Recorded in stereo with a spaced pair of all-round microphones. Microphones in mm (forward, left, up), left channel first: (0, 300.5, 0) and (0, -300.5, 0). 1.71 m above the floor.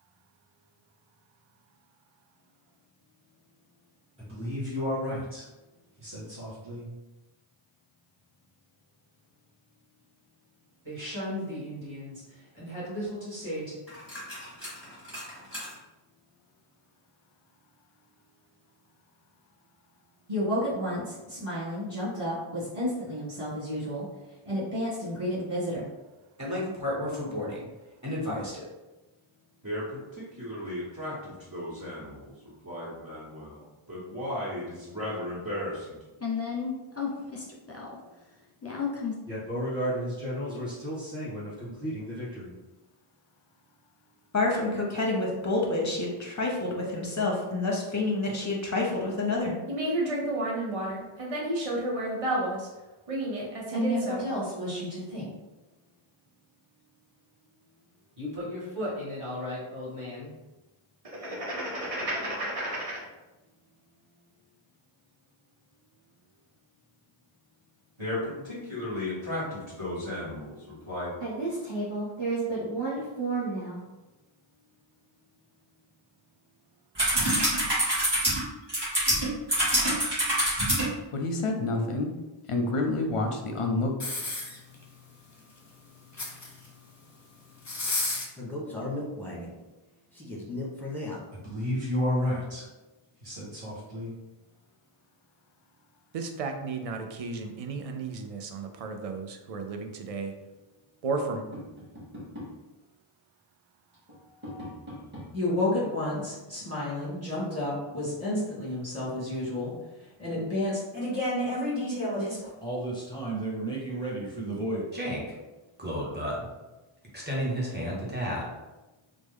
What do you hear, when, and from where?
4.2 s a man speaking: 10° right (ahead or behind), 1.9 m; by 6.9 s 50° right (ahead or behind), 0.9 m
10.8 s a woman speaking: 50° right (ahead or behind), 1.7 m
13.9 s a dropped coin: 35° right (ahead or behind), 2.0 m
20.3 s a woman speaking: 65° right (ahead or behind), 1.6 m
26.4 s a man speaking: 30° right (ahead or behind), 1.0 m
29.6 s a man speaking: 35° right (ahead or behind), 0.9 m
36.2 s a woman speaking: 25° left (ahead or behind), 0.6 m
39.3 s a man speaking: 10° right (ahead or behind), 1.7 m
44.3 s a woman speaking: 30° left (ahead or behind), 0.5 m
49.7 s a woman speaking: 75° right (ahead or behind), 0.8 m
53.7 s a woman speaking: 35° right (ahead or behind), 1.3 m
58.2 s a man speaking: 55° right (ahead or behind), 1.9 m
61.0 s writing: 80° right, 0.8 m
68.0 s a man speaking: 50° right (ahead or behind), 1.8 m
71.2 s a woman speaking: 45° right (ahead or behind), 1.1 m
77.0 s typing on a keyboard: 45° right (ahead or behind), 1.4 m
81.1 s a man speaking: 65° left (ahead or behind), 0.5 m
84.0 s a hiss: 30° left (ahead or behind), 0.6 m
88.4 s a man speaking: 5° left (ahead or behind), 0.7 m
91.3 s a man speaking: 70° right (ahead or behind), 1.3 m
96.1 s a man speaking: 80° right, 0.5 m
101.5 s tapping: 20° right (ahead or behind), 1.2 m
105.3 s a woman speaking: 25° right (ahead or behind), 1.4 m
110.9 s a woman speaking: 15° right (ahead or behind), 1.9 m
112.6 s a man speaking: 10° left (ahead or behind), 0.8 m
114.9 s a man speaking: 15° right (ahead or behind), 0.9 m